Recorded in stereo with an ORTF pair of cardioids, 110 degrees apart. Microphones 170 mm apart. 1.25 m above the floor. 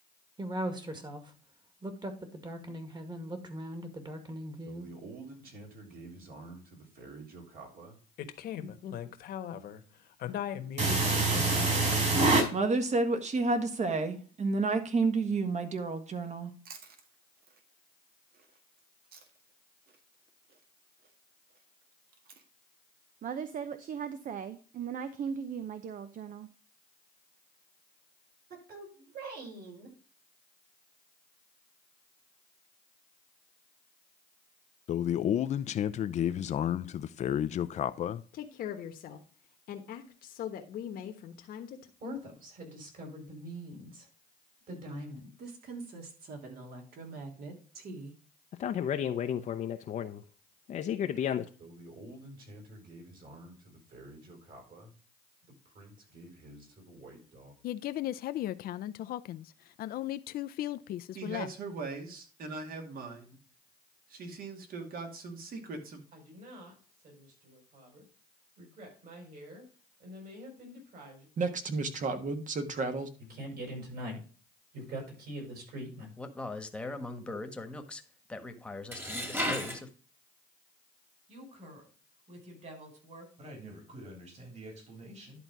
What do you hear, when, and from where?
0.4 s a woman speaking: 25° right, 2 m
4.7 s a man speaking: 60° right, 3.5 m
8.2 s a woman speaking: 65° left, 1.4 m
10.8 s breathing: 45° right, 5 m
12.5 s a woman speaking: 45° right, 1.7 m
16.6 s chewing: 65° right, 1.7 m
23.2 s a woman speaking: 50° right, 0.7 m
28.5 s a woman speaking: 65° right, 6 m
34.9 s a man speaking: 45° left, 0.6 m
38.3 s a woman speaking: 60° left, 1.3 m
42.0 s a woman speaking: 55° right, 5.5 m
45.4 s a woman speaking: 65° right, 3 m
48.5 s a man speaking: 45° left, 0.7 m
51.6 s a man speaking: 55° right, 6 m
57.6 s a woman speaking: 60° left, 0.6 m
61.1 s a man speaking: 60° right, 2.5 m
66.1 s a woman speaking: 55° right, 5.5 m
71.4 s a man speaking: 50° right, 1.5 m
73.2 s a man speaking: 70° right, 6.5 m
76.2 s a man speaking: 5° left, 1.4 m
78.9 s dishes clattering: 10° right, 1.8 m
81.3 s a woman speaking: 45° right, 5 m
83.4 s a man speaking: 40° right, 4 m